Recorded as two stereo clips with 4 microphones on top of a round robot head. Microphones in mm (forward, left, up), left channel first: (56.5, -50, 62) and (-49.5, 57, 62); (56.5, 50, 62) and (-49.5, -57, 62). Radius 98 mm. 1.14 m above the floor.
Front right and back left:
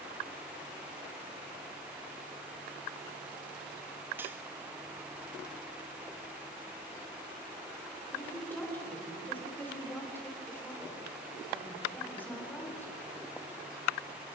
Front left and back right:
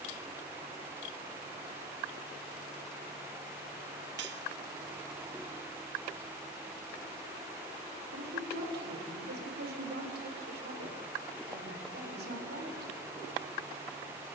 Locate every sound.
4.2 s cutlery clinking: 150° right, 0.7 m
8.1 s a woman speaking: 125° right, 3.5 m